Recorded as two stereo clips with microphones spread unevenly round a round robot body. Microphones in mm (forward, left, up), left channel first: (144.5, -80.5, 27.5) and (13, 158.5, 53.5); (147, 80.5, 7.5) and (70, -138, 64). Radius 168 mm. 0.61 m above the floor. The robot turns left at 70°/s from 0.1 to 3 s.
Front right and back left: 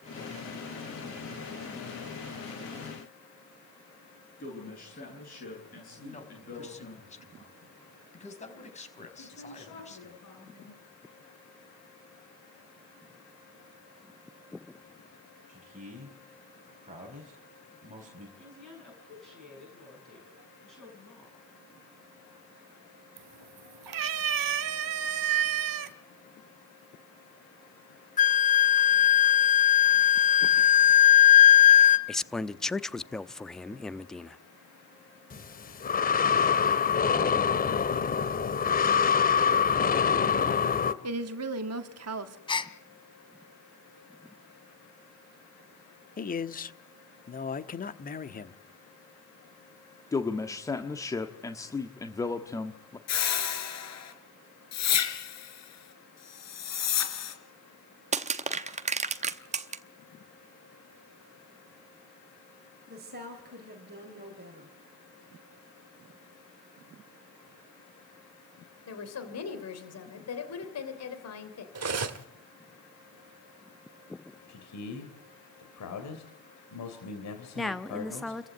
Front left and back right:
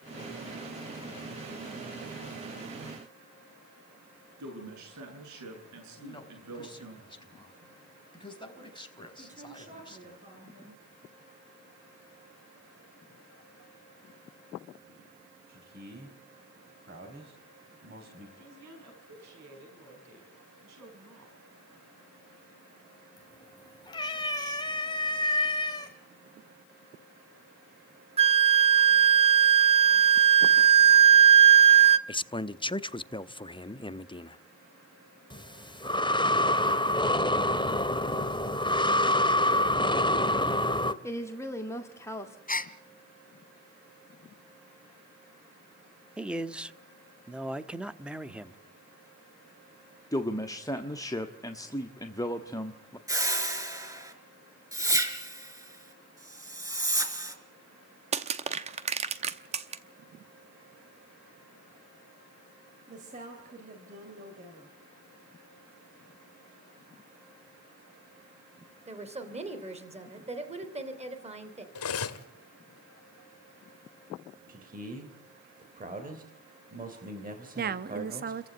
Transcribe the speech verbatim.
Gilgamesh sat in his ship and sleep no, and fell asleep. Mister Monk, because that would express, as I understand it, he, proudest, most beautiful. Indiana appreciated what he did and showed him love. A splendid church was built for him in Medina. It is really most callous. He is. No, I cannot marry him. Gilgamesh sat in the ship, and sleep enveloped him. The South could have done no better. There were so many versions of it that it would have been an edifying thing. Did he, the proudest, most magnificent Now, in the solid...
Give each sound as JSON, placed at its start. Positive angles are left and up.
{"t": 4.4, "sound": "a man speaking", "azimuth_deg": -125, "distance_m": 8.5}
{"t": 6.0, "sound": "a man speaking", "azimuth_deg": 5, "distance_m": 4.5}
{"t": 9.2, "sound": "a woman speaking", "azimuth_deg": -50, "distance_m": 10.0}
{"t": 15.5, "sound": "a man speaking", "azimuth_deg": -175, "distance_m": 4.0}
{"t": 18.4, "sound": "a woman speaking", "azimuth_deg": -150, "distance_m": 6.0}
{"t": 23.2, "sound": "a cat meowing", "azimuth_deg": 150, "distance_m": 1.0}
{"t": 28.2, "sound": "a flute", "azimuth_deg": -40, "distance_m": 1.3}
{"t": 32.1, "sound": "a man speaking", "azimuth_deg": 20, "distance_m": 0.9}
{"t": 35.3, "sound": "breathing", "azimuth_deg": 0, "distance_m": 1.3}
{"t": 41.0, "sound": "a woman speaking", "azimuth_deg": 135, "distance_m": 1.8}
{"t": 42.5, "sound": "a gasp", "azimuth_deg": 15, "distance_m": 1.6}
{"t": 46.2, "sound": "a man speaking", "azimuth_deg": -15, "distance_m": 1.2}
{"t": 50.1, "sound": "a man speaking", "azimuth_deg": 10, "distance_m": 1.5}
{"t": 53.1, "sound": "a whoosh", "azimuth_deg": -35, "distance_m": 3.5}
{"t": 58.1, "sound": "crushing", "azimuth_deg": 180, "distance_m": 0.8}
{"t": 62.9, "sound": "a woman speaking", "azimuth_deg": 180, "distance_m": 3.0}
{"t": 68.9, "sound": "a woman speaking", "azimuth_deg": -45, "distance_m": 3.0}
{"t": 71.8, "sound": "cutlery clinking", "azimuth_deg": 85, "distance_m": 1.4}
{"t": 74.5, "sound": "a man speaking", "azimuth_deg": -50, "distance_m": 3.5}
{"t": 77.6, "sound": "a woman speaking", "azimuth_deg": -140, "distance_m": 0.8}